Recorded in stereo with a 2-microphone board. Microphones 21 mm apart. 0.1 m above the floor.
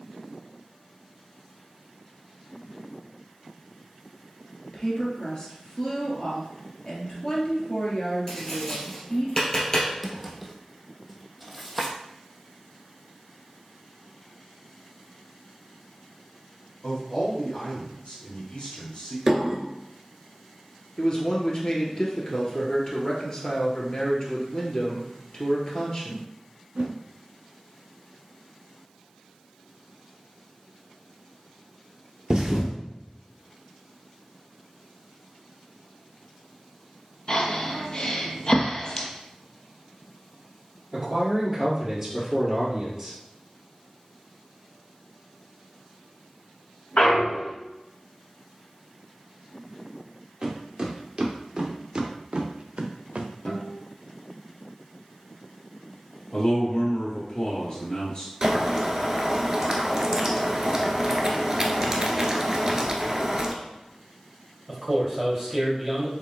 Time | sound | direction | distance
4.6 | a woman speaking | 45° left (ahead or behind) | 2.0 m
8.3 | tapping | 20° left (ahead or behind) | 2.5 m
10.0 | a drawer | 5° left (ahead or behind) | 1.0 m
16.8 | a man speaking | 55° left (ahead or behind) | 2.5 m
19.3 | dishes clattering | 15° right (ahead or behind) | 0.9 m
21.0 | a man speaking | 35° left (ahead or behind) | 1.6 m
26.8 | a whoosh | 50° right (ahead or behind) | 1.0 m
32.3 | a thud | 30° right (ahead or behind) | 1.3 m
37.3 | breathing | 40° left (ahead or behind) | 1.1 m
40.9 | a man speaking | 15° right (ahead or behind) | 2.5 m
47.0 | a clunk | 55° left (ahead or behind) | 2.0 m
50.4 | footsteps | 25° right (ahead or behind) | 2.5 m
53.5 | a guitar | 60° left (ahead or behind) | 2.5 m
56.3 | a man speaking | 35° left (ahead or behind) | 1.7 m
58.4 | boiling | 25° right (ahead or behind) | 0.9 m
64.7 | a man speaking | 5° right (ahead or behind) | 2.5 m